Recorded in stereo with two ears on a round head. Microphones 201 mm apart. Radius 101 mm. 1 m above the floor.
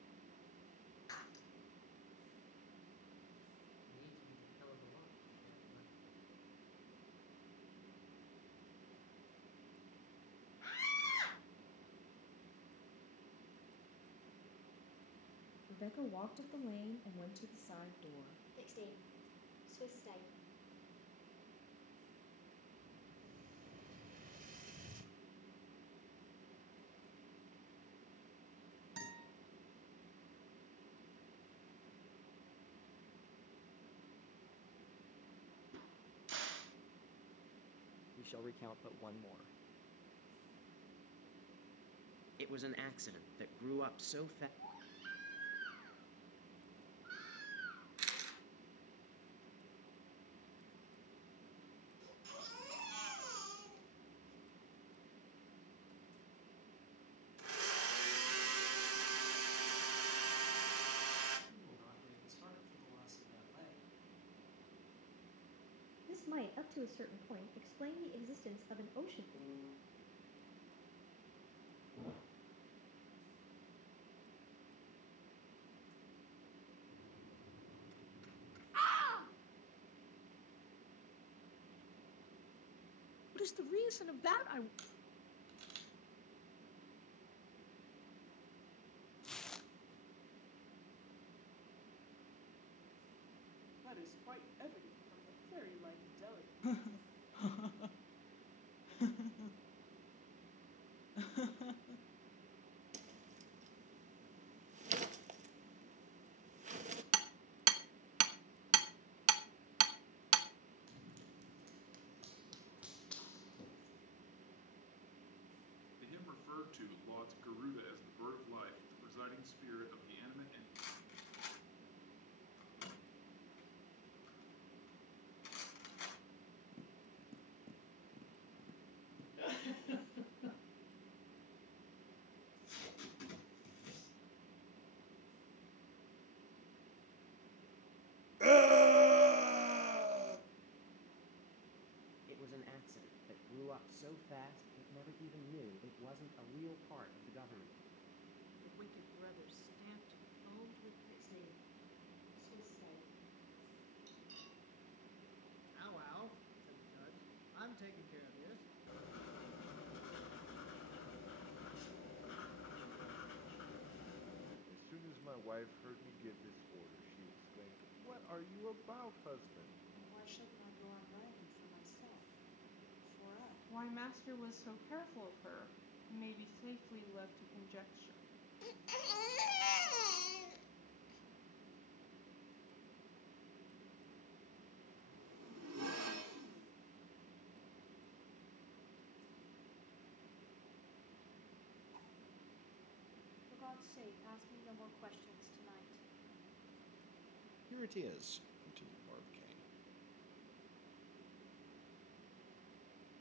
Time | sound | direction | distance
1.1 | breaking glass | 15° left (ahead or behind) | 6 m
3.9 | a man speaking | 65° left (ahead or behind) | 4 m
10.6 | a scream | 10° left (ahead or behind) | 6.5 m
15.7 | a woman speaking | 25° left (ahead or behind) | 1.6 m
18.6 | a woman speaking | 30° left (ahead or behind) | 5 m
22.8 | an explosion | 35° right (ahead or behind) | 1.5 m
29.0 | a guitar | 65° right (ahead or behind) | 7.5 m
35.7 | a crack | 55° right (ahead or behind) | 1.0 m
38.2 | a man speaking | 10° left (ahead or behind) | 0.5 m
42.4 | a man speaking | 50° right (ahead or behind) | 0.9 m
44.6 | a baby crying | 75° right (ahead or behind) | 4 m
48.0 | a camera shutter | 70° right (ahead or behind) | 3 m
52.0 | a baby crying | 50° right (ahead or behind) | 5.5 m
57.4 | a blender | 70° right (ahead or behind) | 2.5 m
61.5 | a man speaking | 15° right (ahead or behind) | 7 m
66.1 | a woman speaking | 30° right (ahead or behind) | 1.2 m
69.3 | a piano | 5° left (ahead or behind) | 4 m
72.0 | a thud | 5° right (ahead or behind) | 4 m
76.9 | a bell | 70° right (ahead or behind) | 7 m
78.7 | a scream | 70° right (ahead or behind) | 1.2 m
83.3 | a woman speaking | 40° left (ahead or behind) | 0.8 m
84.8 | a camera shutter | 80° right | 3 m
89.2 | tearing paper | centre (ahead or behind) | 0.7 m
93.8 | a woman speaking | 15° right (ahead or behind) | 2.5 m
96.6 | laughter | 25° left (ahead or behind) | 0.9 m
102.9 | a whoosh | 35° right (ahead or behind) | 1.0 m
107.1 | hammering | 65° right (ahead or behind) | 1.1 m
110.9 | running footsteps | 60° right (ahead or behind) | 2.5 m
116.0 | a man speaking | 75° right (ahead or behind) | 3 m
120.8 | a rattle | 50° left (ahead or behind) | 6.5 m
126.7 | tapping | 25° right (ahead or behind) | 1.8 m
129.4 | a giggle | 60° left (ahead or behind) | 9 m
132.4 | tape being pulled | 55° left (ahead or behind) | 9 m
138.4 | a shout | 30° right (ahead or behind) | 1.9 m
142.3 | a man speaking | 15° right (ahead or behind) | 1.0 m
148.6 | a woman speaking | 55° right (ahead or behind) | 1.6 m
151.1 | a woman speaking | 45° left (ahead or behind) | 6.5 m
154.1 | cutlery clinking | 70° right (ahead or behind) | 3.5 m
155.7 | a man speaking | 50° right (ahead or behind) | 1.1 m
158.9 | writing | 60° left (ahead or behind) | 3.5 m
164.7 | a man speaking | 10° right (ahead or behind) | 0.9 m
169.9 | a woman speaking | 40° left (ahead or behind) | 3 m
173.7 | a woman speaking | 10° left (ahead or behind) | 2 m
178.6 | a baby crying | 40° left (ahead or behind) | 1.5 m
185.1 | a zipper | 75° right (ahead or behind) | 3 m
191.9 | a whoosh | 40° right (ahead or behind) | 0.9 m
193.5 | a woman speaking | 5° right (ahead or behind) | 2.5 m
197.7 | a man speaking | 30° right (ahead or behind) | 0.7 m